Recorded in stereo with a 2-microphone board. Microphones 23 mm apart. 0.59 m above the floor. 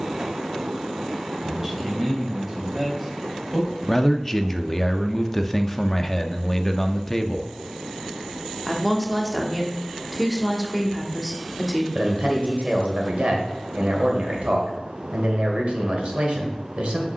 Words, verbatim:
She came in, went to the bed. Oh, rather gingerly, I removed the thing from my head and laid it on the table. Add one sliced onion, two sliced green peppers, and two... But in petty details of every day, in their ordinary talk, and in their routine legislation, there's some...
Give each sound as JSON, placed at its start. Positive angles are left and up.
{"t": 1.4, "sound": "a man speaking", "side_deg": -10, "distance_m": 3.0}
{"t": 3.9, "sound": "a man speaking", "side_deg": 15, "distance_m": 0.6}
{"t": 8.7, "sound": "a woman speaking", "side_deg": 5, "distance_m": 1.4}
{"t": 11.9, "sound": "a man speaking", "side_deg": -60, "distance_m": 2.0}